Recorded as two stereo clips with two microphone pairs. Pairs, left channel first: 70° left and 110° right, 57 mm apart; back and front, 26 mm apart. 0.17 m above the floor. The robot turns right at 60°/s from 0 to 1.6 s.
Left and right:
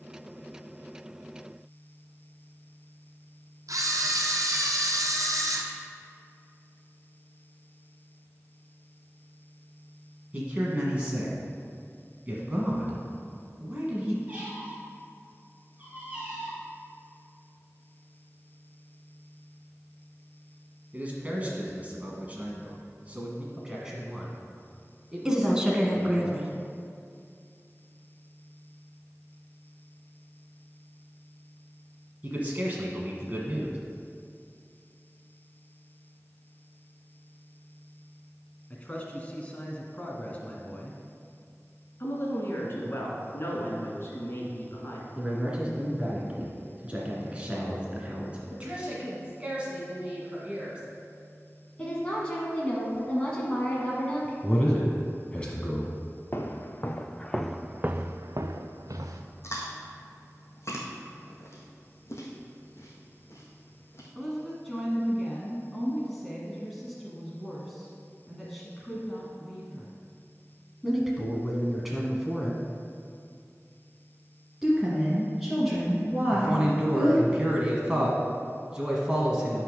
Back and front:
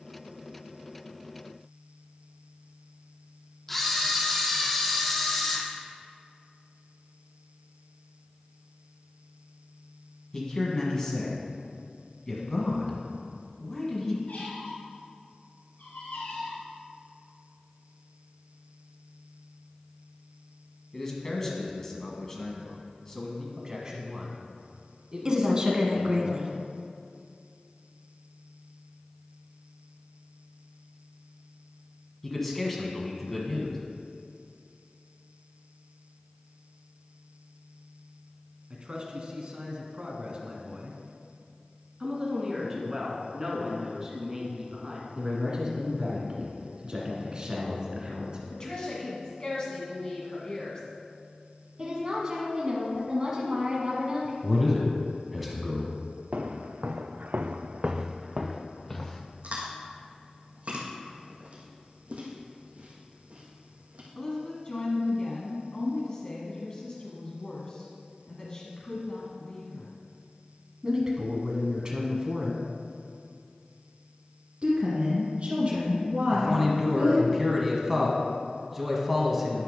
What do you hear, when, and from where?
3.7 s a camera shutter: 95° right, 1.2 m
10.3 s a man speaking: 145° right, 1.5 m
14.3 s a squeak: 175° right, 2 m
20.9 s a man speaking: 125° right, 1.5 m
23.6 s a man speaking: 35° right, 1.5 m
25.2 s a woman speaking: 35° right, 1.3 m
32.2 s a man speaking: 100° right, 1.1 m
38.7 s a man speaking: 20° left, 1.4 m
42.0 s a woman speaking: 65° left, 2 m
45.2 s a man speaking: 45° right, 2 m
48.5 s a woman speaking: 160° right, 1.9 m
51.8 s a woman speaking: 20° left, 1.2 m
54.4 s a man speaking: 80° left, 1.2 m
56.3 s footsteps: 25° left, 1.2 m; by 59.2 s 105° right, 1.1 m
59.4 s chewing: 35° left, 1.9 m
64.2 s a woman speaking: 160° left, 1.1 m
70.8 s a man speaking: 20° right, 1.1 m
74.6 s a woman speaking: 25° right, 1.9 m
76.3 s a man speaking: 60° right, 1.3 m